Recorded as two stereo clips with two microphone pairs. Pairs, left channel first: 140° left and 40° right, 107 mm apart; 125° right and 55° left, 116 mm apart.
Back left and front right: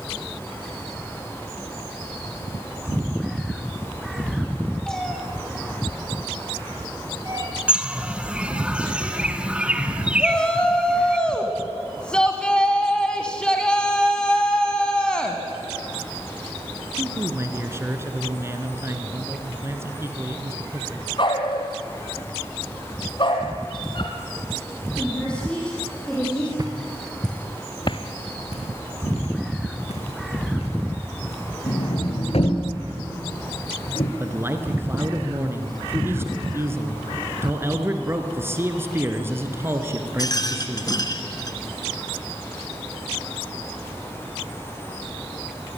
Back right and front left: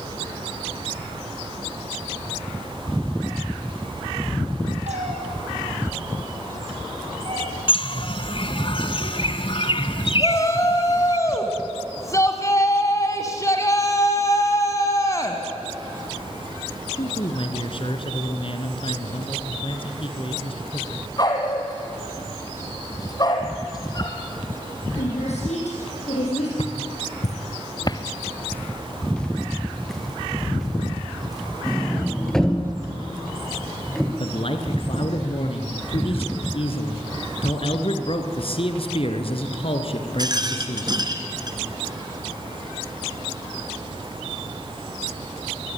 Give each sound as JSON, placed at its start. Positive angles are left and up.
{"t": 4.9, "sound": "a cat meowing", "azimuth_deg": 55, "distance_m": 3.0}
{"t": 7.7, "sound": "a bird", "azimuth_deg": -115, "distance_m": 1.2}
{"t": 10.2, "sound": "a shout", "azimuth_deg": -145, "distance_m": 1.6}
{"t": 17.0, "sound": "a man speaking", "azimuth_deg": -100, "distance_m": 2.0}
{"t": 21.2, "sound": "a dog barking", "azimuth_deg": 180, "distance_m": 2.5}
{"t": 25.0, "sound": "a woman speaking", "azimuth_deg": -140, "distance_m": 6.5}
{"t": 26.6, "sound": "footsteps", "azimuth_deg": -90, "distance_m": 1.4}
{"t": 31.7, "sound": "a sliding door", "azimuth_deg": 150, "distance_m": 2.5}
{"t": 34.2, "sound": "a man speaking", "azimuth_deg": -105, "distance_m": 2.5}
{"t": 40.2, "sound": "a rattle", "azimuth_deg": 100, "distance_m": 2.0}